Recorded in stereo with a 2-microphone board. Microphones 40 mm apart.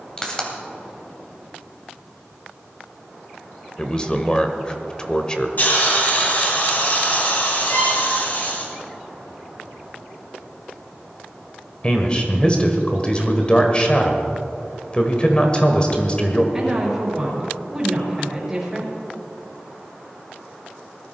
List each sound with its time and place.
0.2 s a pop: 20° left (ahead or behind), 2 m
3.8 s a man speaking: 20° left (ahead or behind), 1.0 m
5.6 s a hiss: 40° left (ahead or behind), 2.5 m
7.7 s a violin: 80° left, 3.5 m
11.8 s a man speaking: 30° left (ahead or behind), 1.4 m
16.5 s a woman speaking: 10° right (ahead or behind), 5 m